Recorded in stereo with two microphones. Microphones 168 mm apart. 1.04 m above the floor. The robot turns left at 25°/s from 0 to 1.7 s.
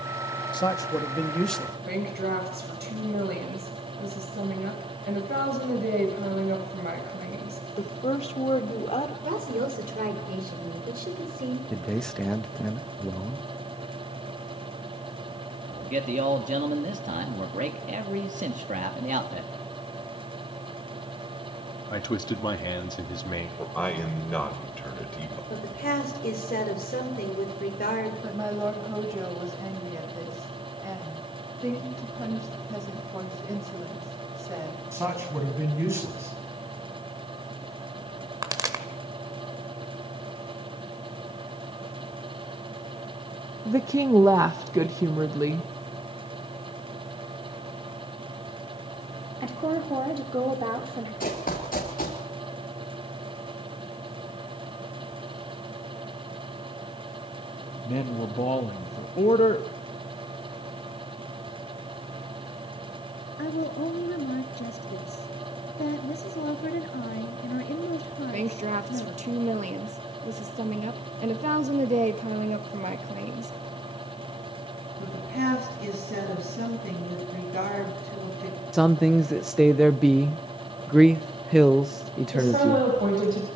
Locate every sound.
0.5 s a man speaking: 30° left (ahead or behind), 1.8 m; by 1.8 s centre (ahead or behind), 1.8 m
1.9 s a woman speaking: 80° right, 6 m
7.8 s a woman speaking: 40° left (ahead or behind), 3 m
9.2 s a woman speaking: 60° right (ahead or behind), 4.5 m
11.7 s a man speaking: 5° left (ahead or behind), 1.3 m
15.7 s a man speaking: 50° right (ahead or behind), 2 m
21.9 s a man speaking: 25° left (ahead or behind), 1.8 m
23.6 s a man speaking: 5° left (ahead or behind), 5 m
25.5 s a woman speaking: 65° left (ahead or behind), 4 m
28.2 s a woman speaking: 20° right (ahead or behind), 6.5 m
34.9 s a man speaking: 15° right (ahead or behind), 8 m
38.4 s a pop: 20° right (ahead or behind), 2 m
43.6 s a woman speaking: 20° right (ahead or behind), 0.8 m
49.4 s a woman speaking: 30° right (ahead or behind), 3 m
51.2 s running footsteps: 60° left (ahead or behind), 7.5 m
57.9 s a man speaking: 40° left (ahead or behind), 1.2 m
63.4 s a woman speaking: 85° left, 1.7 m
68.3 s a woman speaking: 45° right (ahead or behind), 1.5 m
75.0 s a woman speaking: 80° right, 9 m
78.7 s a man speaking: centre (ahead or behind), 0.5 m
82.3 s a woman speaking: 55° right (ahead or behind), 6 m